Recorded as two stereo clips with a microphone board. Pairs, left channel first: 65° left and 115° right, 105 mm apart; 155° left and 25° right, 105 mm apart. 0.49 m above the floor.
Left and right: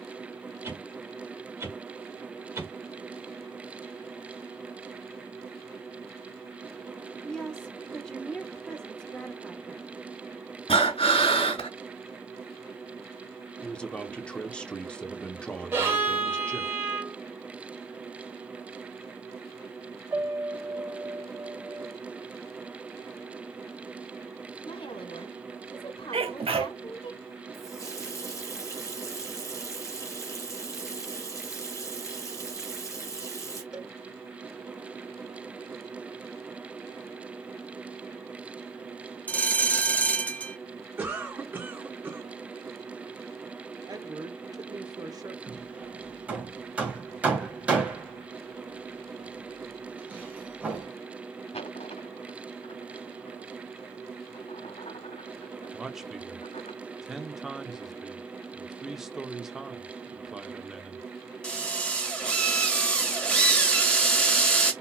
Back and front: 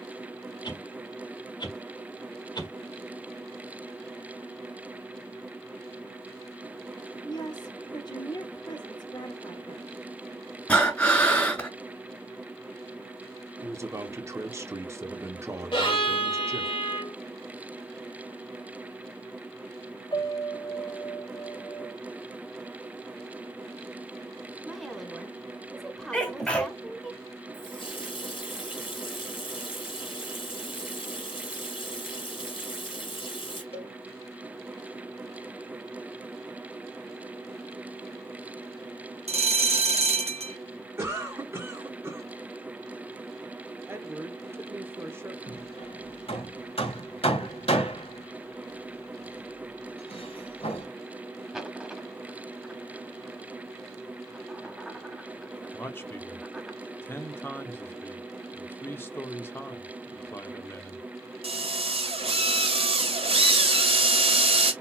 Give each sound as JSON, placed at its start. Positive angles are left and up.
{"t": 0.6, "sound": "a whoosh", "azimuth_deg": -175, "distance_m": 1.7}
{"t": 7.2, "sound": "a woman speaking", "azimuth_deg": 145, "distance_m": 1.2}
{"t": 10.7, "sound": "breathing", "azimuth_deg": 85, "distance_m": 2.0}
{"t": 13.6, "sound": "a man speaking", "azimuth_deg": 0, "distance_m": 0.9}
{"t": 15.7, "sound": "a violin", "azimuth_deg": -175, "distance_m": 2.0}
{"t": 20.1, "sound": "a piano", "azimuth_deg": 180, "distance_m": 1.9}
{"t": 24.6, "sound": "a woman speaking", "azimuth_deg": 70, "distance_m": 2.0}
{"t": 26.1, "sound": "a sneeze", "azimuth_deg": -125, "distance_m": 3.0}
{"t": 27.5, "sound": "a running tap", "azimuth_deg": 125, "distance_m": 2.0}
{"t": 33.7, "sound": "a cowbell", "azimuth_deg": 165, "distance_m": 2.5}
{"t": 39.3, "sound": "a bell", "azimuth_deg": -5, "distance_m": 0.7}
{"t": 41.0, "sound": "a cough", "azimuth_deg": -60, "distance_m": 1.1}
{"t": 43.9, "sound": "a woman speaking", "azimuth_deg": -80, "distance_m": 1.0}
{"t": 45.5, "sound": "hammering", "azimuth_deg": 170, "distance_m": 2.0}
{"t": 51.5, "sound": "a dropped coin", "azimuth_deg": 65, "distance_m": 1.3}
{"t": 55.7, "sound": "a man speaking", "azimuth_deg": 170, "distance_m": 0.9}
{"t": 61.4, "sound": "a drill", "azimuth_deg": -15, "distance_m": 1.6}